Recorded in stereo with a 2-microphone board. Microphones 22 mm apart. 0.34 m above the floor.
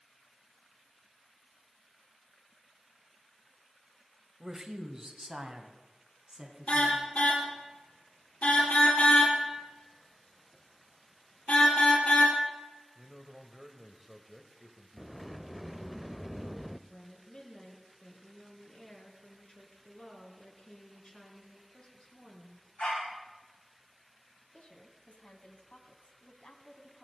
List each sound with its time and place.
4.4 s a woman speaking: 20° right (ahead or behind), 1.6 m; by 7.0 s 25° right (ahead or behind), 3.5 m
6.7 s a car horn: 80° left, 4.5 m
12.9 s a man speaking: 10° right (ahead or behind), 1.3 m
15.0 s a sliding door: 20° right (ahead or behind), 0.5 m
16.9 s a woman speaking: 45° left (ahead or behind), 4 m
22.8 s a dog barking: 60° left (ahead or behind), 7.5 m
24.5 s a woman speaking: 65° left (ahead or behind), 2.5 m